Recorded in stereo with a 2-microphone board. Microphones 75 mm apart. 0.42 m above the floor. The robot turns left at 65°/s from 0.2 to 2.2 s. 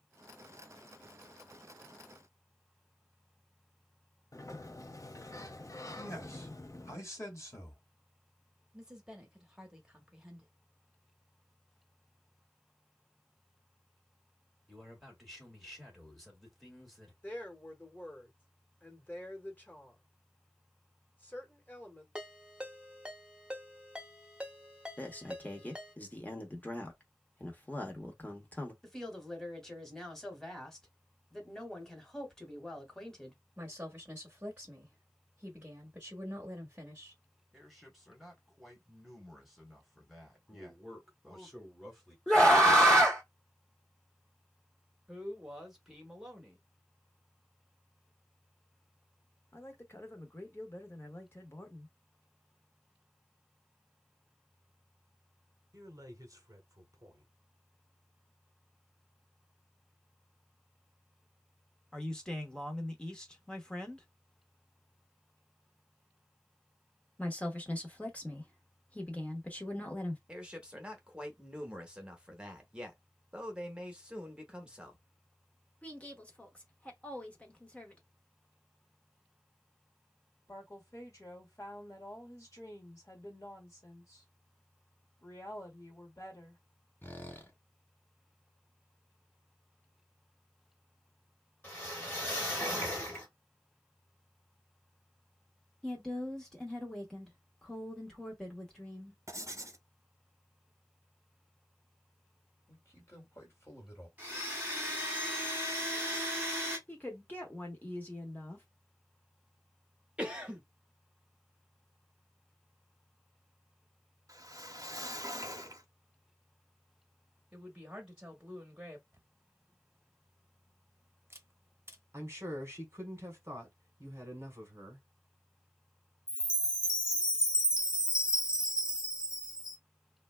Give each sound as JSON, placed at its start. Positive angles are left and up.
{"t": 4.3, "sound": "a sliding door", "side_deg": 45, "distance_m": 0.5}
{"t": 6.0, "sound": "a man speaking", "side_deg": 40, "distance_m": 1.3}
{"t": 8.7, "sound": "a woman speaking", "side_deg": -10, "distance_m": 1.0}
{"t": 14.7, "sound": "a man speaking", "side_deg": 0, "distance_m": 1.4}
{"t": 17.2, "sound": "a woman speaking", "side_deg": 20, "distance_m": 1.2}
{"t": 22.1, "sound": "a ringtone", "side_deg": -10, "distance_m": 0.7}
{"t": 25.0, "sound": "a man speaking", "side_deg": 20, "distance_m": 0.8}
{"t": 28.8, "sound": "a woman speaking", "side_deg": 5, "distance_m": 1.2}
{"t": 33.6, "sound": "a woman speaking", "side_deg": -20, "distance_m": 1.0}
{"t": 37.5, "sound": "a man speaking", "side_deg": 0, "distance_m": 1.7}
{"t": 40.5, "sound": "a man speaking", "side_deg": -5, "distance_m": 1.3}
{"t": 42.3, "sound": "a scream", "side_deg": 10, "distance_m": 0.9}
{"t": 45.1, "sound": "a man speaking", "side_deg": -5, "distance_m": 1.0}
{"t": 49.5, "sound": "a man speaking", "side_deg": 30, "distance_m": 0.8}
{"t": 55.7, "sound": "a man speaking", "side_deg": -50, "distance_m": 1.0}
{"t": 61.9, "sound": "a man speaking", "side_deg": 10, "distance_m": 0.7}
{"t": 67.2, "sound": "a woman speaking", "side_deg": 20, "distance_m": 0.8}
{"t": 70.3, "sound": "a man speaking", "side_deg": -15, "distance_m": 0.8}
{"t": 75.8, "sound": "a woman speaking", "side_deg": 15, "distance_m": 0.7}
{"t": 80.5, "sound": "a woman speaking", "side_deg": 40, "distance_m": 1.2}
{"t": 87.0, "sound": "a squeak", "side_deg": 25, "distance_m": 0.7}
{"t": 91.6, "sound": "a whoosh", "side_deg": 25, "distance_m": 1.6}
{"t": 95.8, "sound": "a woman speaking", "side_deg": 5, "distance_m": 0.7}
{"t": 99.3, "sound": "writing", "side_deg": -40, "distance_m": 0.6}
{"t": 102.7, "sound": "a man speaking", "side_deg": 35, "distance_m": 1.7}
{"t": 104.2, "sound": "a blender", "side_deg": -20, "distance_m": 1.5}
{"t": 106.9, "sound": "a woman speaking", "side_deg": 25, "distance_m": 1.0}
{"t": 110.2, "sound": "a cough", "side_deg": -15, "distance_m": 0.9}
{"t": 114.3, "sound": "a whoosh", "side_deg": -50, "distance_m": 0.6}
{"t": 117.5, "sound": "a woman speaking", "side_deg": -15, "distance_m": 1.0}
{"t": 119.1, "sound": "a camera shutter", "side_deg": -35, "distance_m": 0.7}
{"t": 122.1, "sound": "a man speaking", "side_deg": -35, "distance_m": 1.3}
{"t": 126.3, "sound": "a chime", "side_deg": -15, "distance_m": 0.8}